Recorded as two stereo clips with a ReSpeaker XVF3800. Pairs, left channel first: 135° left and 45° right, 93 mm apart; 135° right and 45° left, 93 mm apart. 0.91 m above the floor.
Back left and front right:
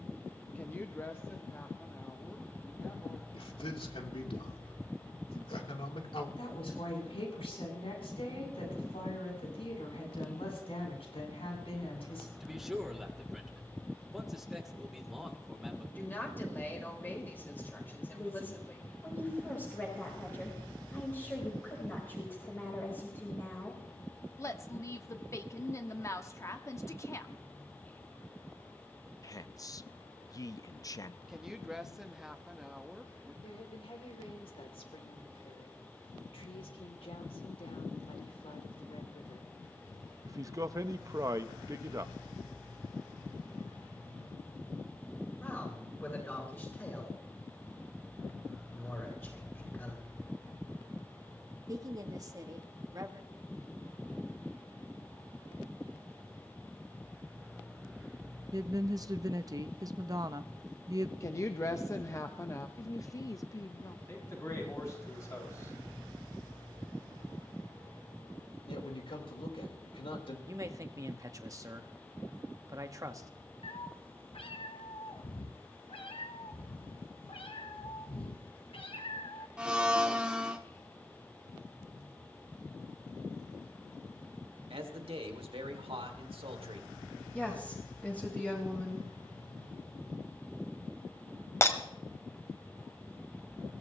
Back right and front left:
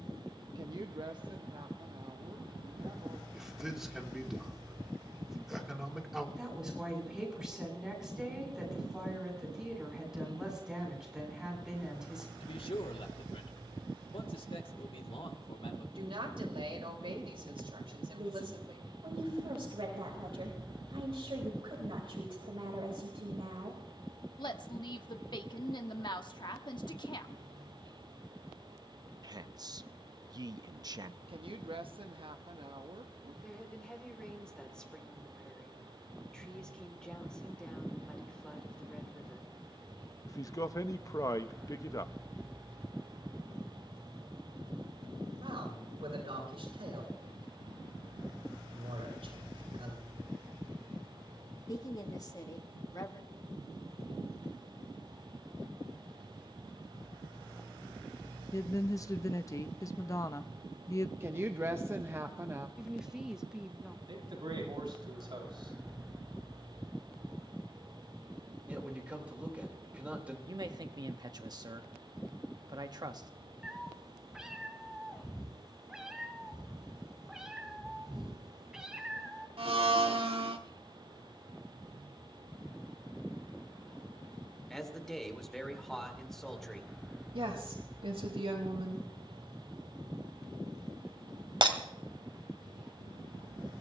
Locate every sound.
0.6 s a woman speaking: 70° left, 0.7 m; by 3.2 s 75° left, 2.5 m
3.3 s a man speaking: 130° left, 3 m
6.4 s a woman speaking: 130° left, 8.5 m
12.4 s a man speaking: 130° right, 3 m
15.9 s a woman speaking: 65° left, 4.5 m
18.1 s a woman speaking: 65° left, 4 m
24.4 s a woman speaking: 170° right, 1.4 m
29.2 s a woman speaking: 85° left, 0.7 m
31.3 s a woman speaking: 40° left, 1.1 m
33.4 s a woman speaking: 145° left, 3 m
40.2 s a man speaking: 90° right, 0.9 m
45.4 s a man speaking: 65° left, 9.5 m
51.7 s a woman speaking: 90° right, 1.7 m
58.5 s a woman speaking: 90° right, 0.6 m
61.2 s a woman speaking: 95° left, 0.9 m
62.8 s a woman speaking: 125° left, 0.9 m
64.1 s a man speaking: 80° left, 6.5 m
68.7 s a man speaking: 120° left, 4 m
70.5 s a man speaking: 5° left, 1.4 m
73.6 s a cat meowing: 130° left, 2 m
79.6 s a blender: 35° left, 1.3 m
84.7 s a man speaking: 50° right, 2.5 m
87.3 s a woman speaking: 60° left, 4.5 m
91.6 s breaking glass: 75° left, 1.8 m